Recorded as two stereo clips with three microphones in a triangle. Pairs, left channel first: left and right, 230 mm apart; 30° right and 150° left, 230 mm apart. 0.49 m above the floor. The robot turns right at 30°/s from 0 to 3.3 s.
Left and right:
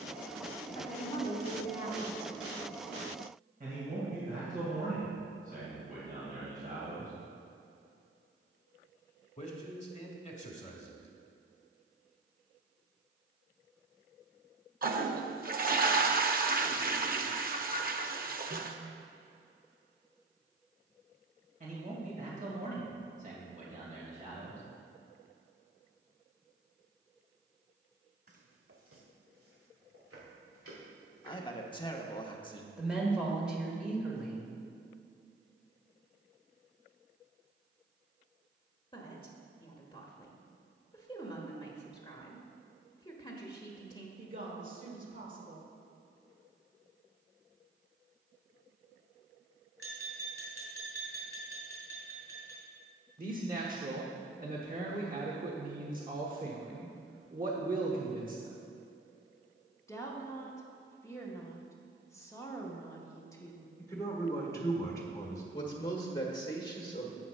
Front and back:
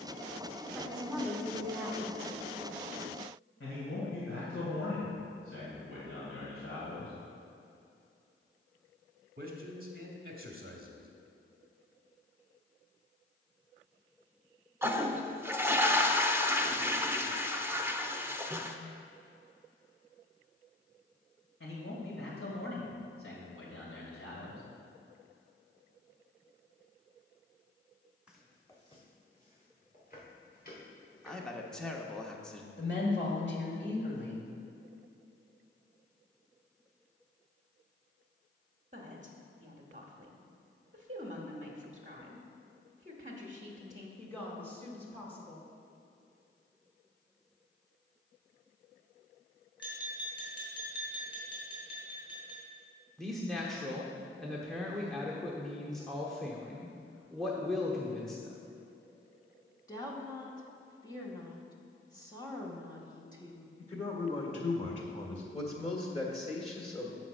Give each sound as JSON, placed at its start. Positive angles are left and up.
{"t": 0.8, "sound": "a woman speaking", "azimuth_deg": 55, "distance_m": 1.4}
{"t": 3.6, "sound": "a man speaking", "azimuth_deg": -40, "distance_m": 2.5}
{"t": 9.4, "sound": "a man speaking", "azimuth_deg": 130, "distance_m": 1.0}
{"t": 14.8, "sound": "a toilet flushing", "azimuth_deg": -130, "distance_m": 0.5}
{"t": 21.6, "sound": "a man speaking", "azimuth_deg": -35, "distance_m": 2.5}
{"t": 28.3, "sound": "footsteps", "azimuth_deg": -125, "distance_m": 1.3}
{"t": 31.2, "sound": "a man speaking", "azimuth_deg": 50, "distance_m": 0.7}
{"t": 32.8, "sound": "a woman speaking", "azimuth_deg": -5, "distance_m": 1.7}
{"t": 38.9, "sound": "a woman speaking", "azimuth_deg": 135, "distance_m": 1.0}
{"t": 44.2, "sound": "a woman speaking", "azimuth_deg": -110, "distance_m": 1.6}
{"t": 49.8, "sound": "tapping", "azimuth_deg": -100, "distance_m": 3.0}
{"t": 53.2, "sound": "a man speaking", "azimuth_deg": -115, "distance_m": 1.0}
{"t": 59.9, "sound": "a woman speaking", "azimuth_deg": 25, "distance_m": 1.0}
{"t": 63.8, "sound": "a man speaking", "azimuth_deg": 20, "distance_m": 1.7}
{"t": 65.5, "sound": "a man speaking", "azimuth_deg": 30, "distance_m": 1.3}